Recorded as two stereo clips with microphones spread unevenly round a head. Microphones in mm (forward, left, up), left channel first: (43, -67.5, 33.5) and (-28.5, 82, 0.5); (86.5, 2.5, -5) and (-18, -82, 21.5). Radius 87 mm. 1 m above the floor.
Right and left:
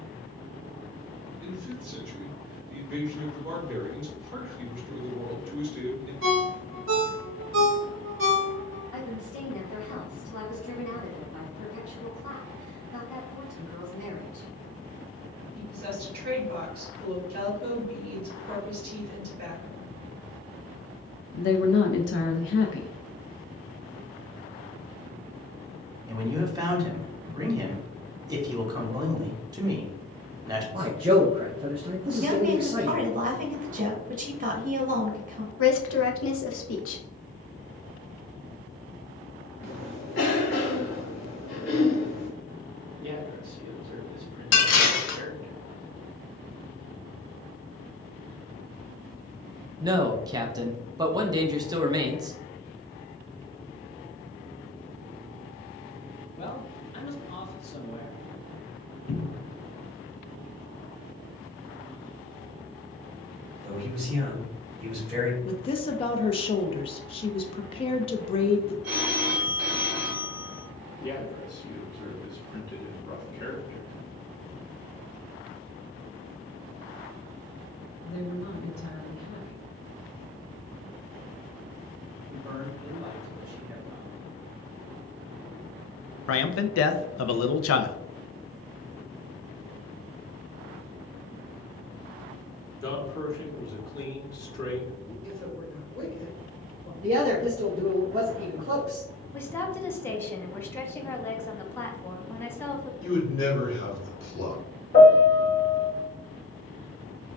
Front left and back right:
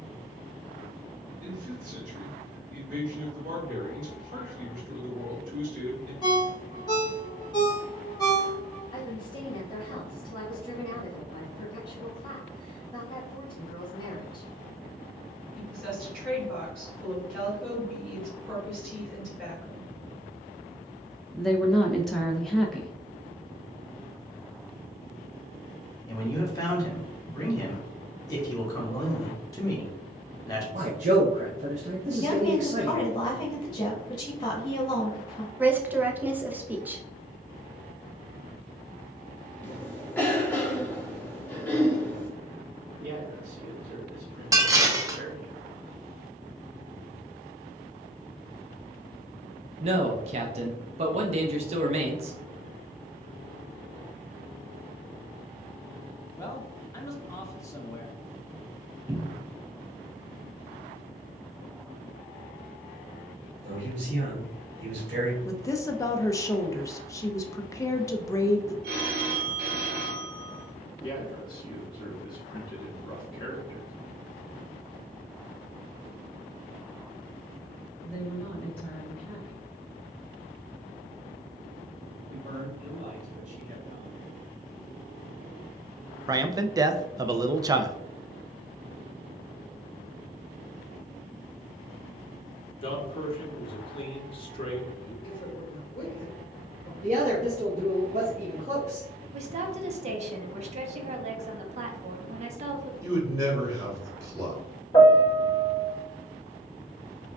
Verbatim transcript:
In the fifth century, the invasion of the barbarians partially restored the world to a state of... I've been staying at their house till I was driven out of it by a perpetual plaque about that Fortune girl's marriage. He possessed a trade box full of calico, beads, porpoise teeth, and tobacco. They were not entirely happy. And when you have found him, bring him, if he will come willingly, to me. That's my joke, cried Featherstone. This is getting exciting. The young man started laughing at the joke, which he thought he alone could come. Risk directness of speech. No, Captain, but one danger still remains. Well, I must off it somewhere. Though he was young, he was very... With this about her shoulders, she was prepared to brave the... The address you observe is printed in rough characters. They were not entirely happy. We burned in light what she had done. Triumphant death of a little child. Don Pershing was a clean, straight... If it were not wicked. Well, the other pistol duel wasn't even close. We stopped at a station and were stretching our legs on the platform when I saw... You would never have the pluck.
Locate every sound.
1.4 s a man speaking: 170° right, 1.7 m
6.2 s a ringtone: 110° left, 0.8 m
8.9 s a woman speaking: 15° right, 1.4 m
15.6 s a woman speaking: 135° left, 1.9 m
21.3 s a woman speaking: 45° right, 0.6 m
26.1 s a man speaking: 75° left, 1.0 m
30.7 s a man speaking: 165° left, 0.5 m
32.1 s a woman speaking: 95° left, 0.8 m
35.6 s a woman speaking: 60° right, 0.7 m
39.6 s a cough: 35° right, 1.8 m
43.0 s a man speaking: straight behind, 1.1 m
44.5 s dishes clattering: 75° right, 0.7 m
49.8 s a man speaking: 170° left, 0.6 m
56.4 s a man speaking: 10° right, 1.0 m
59.1 s a cupboard door: 70° right, 0.7 m
63.6 s a man speaking: 170° left, 1.8 m
65.5 s a woman speaking: 5° right, 0.5 m
68.8 s a phone ringing: 160° right, 1.5 m
71.0 s a man speaking: 5° left, 0.8 m
78.0 s a woman speaking: 30° right, 1.0 m
82.3 s a man speaking: 170° right, 1.7 m
86.3 s a man speaking: 75° right, 0.5 m
92.8 s a man speaking: 5° left, 1.0 m
95.2 s a woman speaking: straight ahead, 1.5 m
97.0 s a woman speaking: 165° left, 0.9 m
99.3 s a woman speaking: 150° right, 0.6 m
103.0 s a man speaking: 65° right, 1.7 m
104.9 s a piano: 20° right, 1.9 m